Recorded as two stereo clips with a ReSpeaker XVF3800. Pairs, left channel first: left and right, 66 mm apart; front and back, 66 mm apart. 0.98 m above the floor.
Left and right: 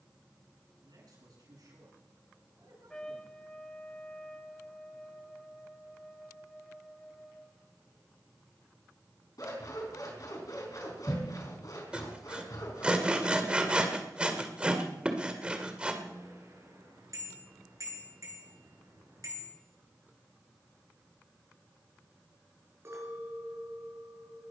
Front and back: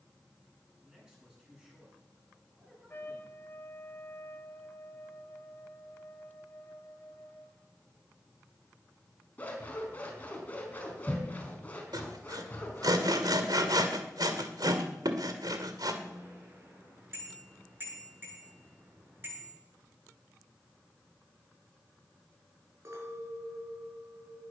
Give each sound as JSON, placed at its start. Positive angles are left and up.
{"t": 0.8, "sound": "a man speaking", "azimuth_deg": -100, "distance_m": 9.5}
{"t": 2.9, "sound": "a trumpet", "azimuth_deg": 20, "distance_m": 1.0}
{"t": 9.4, "sound": "scissors", "azimuth_deg": 65, "distance_m": 4.5}
{"t": 11.9, "sound": "sawing", "azimuth_deg": -160, "distance_m": 2.0}
{"t": 16.0, "sound": "a bicycle bell", "azimuth_deg": -120, "distance_m": 9.5}
{"t": 22.9, "sound": "a clink", "azimuth_deg": -135, "distance_m": 6.5}